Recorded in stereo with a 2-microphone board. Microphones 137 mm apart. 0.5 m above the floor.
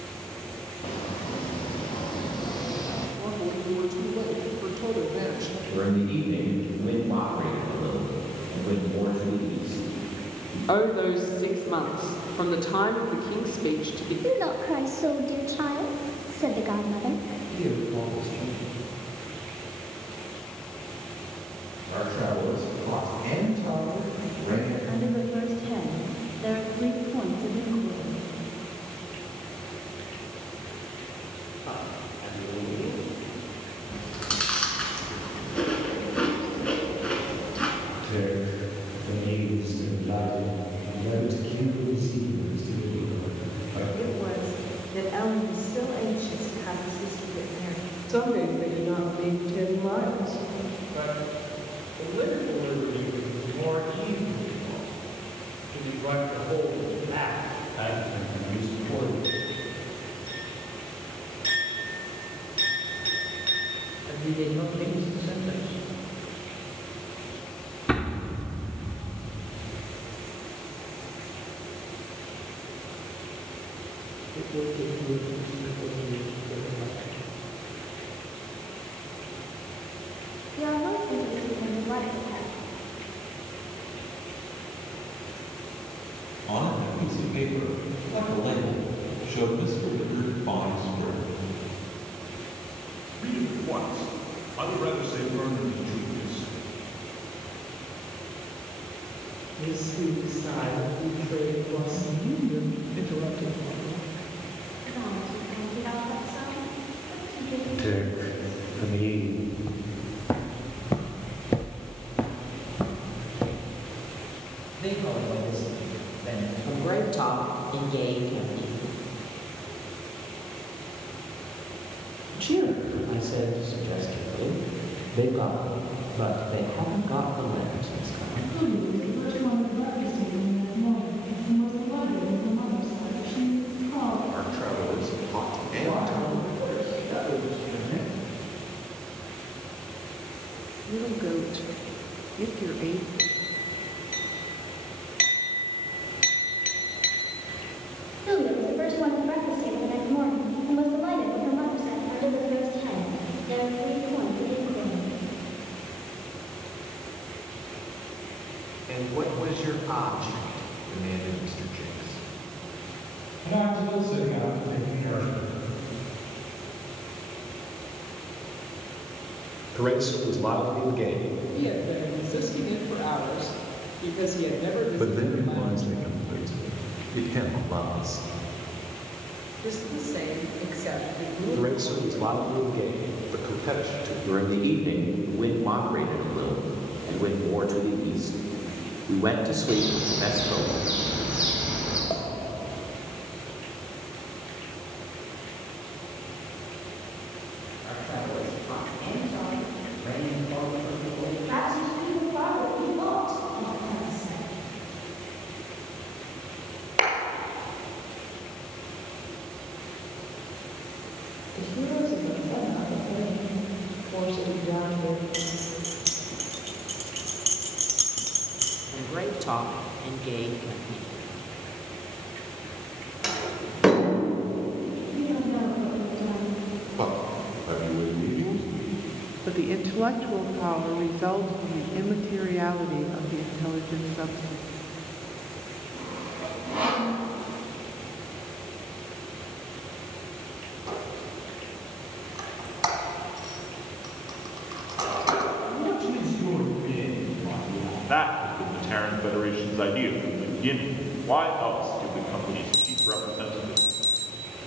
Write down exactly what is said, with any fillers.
Luckily, you were too late. Her totem vanished. During the evening, the wind moderated a little, and went more to the east. Oh, those six months, from the time of the king's speech to the... Do not cry so, dear child, said the godmother. Dear Augustine. Our travelers, hot and tired, ran... Under the first head, there are three points of inquiry. Take the news in Latin and let it kill the seasons to the people. It was that Ellen was so anxious to have her sister get married. Someday they did not leave ten miles. But the lyrical liturgy was more easily taught. To be right to hold it back. I can use the word. And we did not finish the sentence. It was the There are no sentences in the Bible. On a piece of paper, like a label, showed Mister Whitford fine script. Read it at once. I would rather say Vernon and Julius. This suicide betrayed was union, interrupted my Can't you paint it out that side? Take the knee. They call it August. From great talk and gay company. Cheer, I said suggestively. They've got it, but they haven't got the letters this time. Our travelers, hot and tired. Little goat, if you're able. Julia was the first one at the breakfast table the next morning, and was delighted when her mother said, under the first head, there are three points of inquiry. And what was your object? Demanded Mister Jiggs. And I'm still sitting out taking air. Grace was lively and gay. He had been resisting it for hours, because he had never visited But then it wisely concluded. It cannot last. This is the same, except that Grace was lively and gay, but coquettish too. During the evening, the wind moderated a little, and went more to the east. We went to sleep with the best hope. Our travelers, hot and tired, ran in far from the way. Perhaps you should leave the flower that you bought, Aunt Hannah said. The heroes of the Fenna are playing, forcing down here. And great talk and gay company. We don't know what we've done. But have you revealed? But the intellectual power results from the immateriality of the intelligent substance. That has been the Terran Federation's idea from the beginning. Why else give the company's chief representative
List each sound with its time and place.
0.8 s footsteps: 45° left (ahead or behind), 2 m; by 3.1 s 20° left (ahead or behind), 0.9 m
3.2 s a woman speaking: 30° right (ahead or behind), 1.1 m
5.7 s a man speaking: 45° right (ahead or behind), 2 m
10.7 s a woman speaking: 35° left (ahead or behind), 0.9 m
14.2 s a woman speaking: 20° right (ahead or behind), 0.7 m
17.5 s a man speaking: 10° left (ahead or behind), 2 m
21.9 s a man speaking: 80° right, 3.5 m
24.9 s a woman speaking: 5° right (ahead or behind), 1.1 m
31.6 s a man speaking: 45° left (ahead or behind), 1.4 m
33.9 s chewing: 10° left (ahead or behind), 1.4 m
37.9 s a man speaking: 50° right (ahead or behind), 3.5 m
44.0 s a woman speaking: 15° left (ahead or behind), 1.4 m
48.1 s a woman speaking: centre (ahead or behind), 1.5 m
50.9 s a man speaking: 50° right (ahead or behind), 2.0 m
57.8 s a man speaking: 30° left (ahead or behind), 3 m
59.2 s a clink: 40° right (ahead or behind), 3.5 m
64.1 s a woman speaking: 15° right (ahead or behind), 2.5 m
67.9 s an explosion: 5° left (ahead or behind), 0.8 m
74.3 s a man speaking: 20° right (ahead or behind), 1.2 m
80.6 s a woman speaking: 20° left (ahead or behind), 1.4 m
86.5 s a man speaking: 65° left (ahead or behind), 2.5 m
93.2 s a man speaking: 10° right (ahead or behind), 2 m
99.6 s a woman speaking: 10° right (ahead or behind), 1.8 m
101.9 s a woman speaking: 15° right (ahead or behind), 0.9 m
104.8 s a woman speaking: 5° right (ahead or behind), 1.6 m
107.7 s a man speaking: 15° left (ahead or behind), 1.1 m
109.4 s footsteps: 15° left (ahead or behind), 1.1 m; by 113.7 s centre (ahead or behind), 1.3 m
114.8 s a man speaking: 10° left (ahead or behind), 3 m
116.7 s a woman speaking: 35° left (ahead or behind), 1.6 m
122.3 s a man speaking: 40° right (ahead or behind), 1.5 m
128.5 s a woman speaking: 35° left (ahead or behind), 4 m
134.3 s a man speaking: 5° right (ahead or behind), 1.8 m
135.7 s a man speaking: 45° right (ahead or behind), 2.5 m
140.9 s a woman speaking: 10° right (ahead or behind), 0.6 m
143.2 s a clink: 75° left (ahead or behind), 1.3 m
148.3 s a woman speaking: 10° right (ahead or behind), 2.5 m
152.1 s a woman speaking: 40° right (ahead or behind), 1.9 m
158.9 s a man speaking: 10° right (ahead or behind), 1.7 m
163.4 s a man speaking: 70° left (ahead or behind), 3 m
169.8 s a man speaking: centre (ahead or behind), 1.8 m
171.6 s a woman speaking: 45° left (ahead or behind), 1.1 m
175.0 s a man speaking: 25° right (ahead or behind), 1.5 m
179.6 s a woman speaking: 25° right (ahead or behind), 1.5 m
181.5 s a man speaking: 30° right (ahead or behind), 1.2 m
184.3 s a man speaking: 25° right (ahead or behind), 1.2 m
189.7 s a bird: 10° right (ahead or behind), 3.5 m
192.1 s a clink: 35° left (ahead or behind), 1.0 m
197.8 s a man speaking: 20° left (ahead or behind), 2 m
201.5 s a woman speaking: 25° right (ahead or behind), 3.5 m
207.0 s a clap: 70° right (ahead or behind), 1.3 m
211.6 s a woman speaking: 45° left (ahead or behind), 1.8 m
215.3 s keys jangling: 50° right (ahead or behind), 0.9 m
218.9 s a woman speaking: centre (ahead or behind), 0.9 m
223.2 s a door slam: 5° right (ahead or behind), 1.7 m
225.1 s a woman speaking: 80° right, 4 m
227.0 s a man speaking: 45° right (ahead or behind), 1.2 m
229.5 s a woman speaking: 15° right (ahead or behind), 0.7 m
235.9 s sawing: 10° right (ahead or behind), 2.5 m
240.9 s a squeak: 30° right (ahead or behind), 1.3 m
245.7 s a man speaking: 10° right (ahead or behind), 2.5 m
248.1 s a man speaking: 10° left (ahead or behind), 1.2 m
252.7 s an alarm: 30° right (ahead or behind), 1.2 m